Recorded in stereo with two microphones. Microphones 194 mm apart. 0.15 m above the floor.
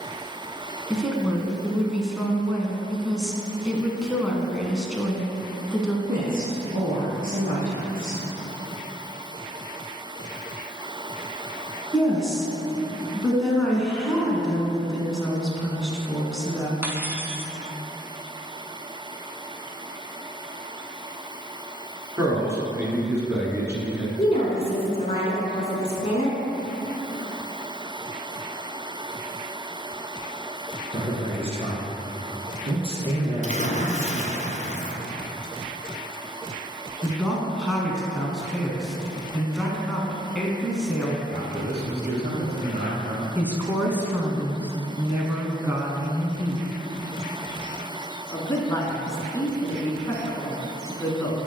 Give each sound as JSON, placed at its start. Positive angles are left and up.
{"t": 0.9, "sound": "a woman speaking", "side_deg": 0, "distance_m": 1.1}
{"t": 6.1, "sound": "a woman speaking", "side_deg": -45, "distance_m": 2.0}
{"t": 11.9, "sound": "a woman speaking", "side_deg": 0, "distance_m": 1.8}
{"t": 16.8, "sound": "cutlery clinking", "side_deg": -10, "distance_m": 0.7}
{"t": 22.2, "sound": "a man speaking", "side_deg": -15, "distance_m": 2.5}
{"t": 24.2, "sound": "a woman speaking", "side_deg": 30, "distance_m": 1.8}
{"t": 30.9, "sound": "a man speaking", "side_deg": -30, "distance_m": 2.0}
{"t": 33.4, "sound": "a splash", "side_deg": 40, "distance_m": 0.7}
{"t": 37.0, "sound": "a man speaking", "side_deg": 5, "distance_m": 1.0}
{"t": 41.3, "sound": "a man speaking", "side_deg": -60, "distance_m": 2.5}
{"t": 43.4, "sound": "a woman speaking", "side_deg": -10, "distance_m": 1.2}
{"t": 48.3, "sound": "a man speaking", "side_deg": 15, "distance_m": 1.5}